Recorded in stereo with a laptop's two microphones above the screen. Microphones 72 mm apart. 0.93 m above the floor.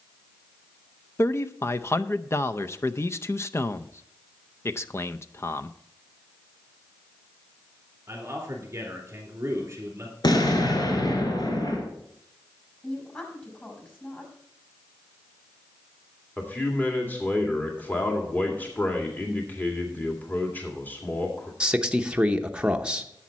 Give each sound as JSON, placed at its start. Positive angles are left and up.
{"t": 1.2, "sound": "a man speaking", "side_deg": 35, "distance_m": 0.5}
{"t": 8.1, "sound": "a man speaking", "side_deg": -35, "distance_m": 2.5}
{"t": 10.2, "sound": "an explosion", "side_deg": 70, "distance_m": 2.5}
{"t": 12.8, "sound": "a woman speaking", "side_deg": 20, "distance_m": 5.5}
{"t": 16.4, "sound": "a man speaking", "side_deg": 25, "distance_m": 2.0}
{"t": 21.6, "sound": "a man speaking", "side_deg": -15, "distance_m": 0.8}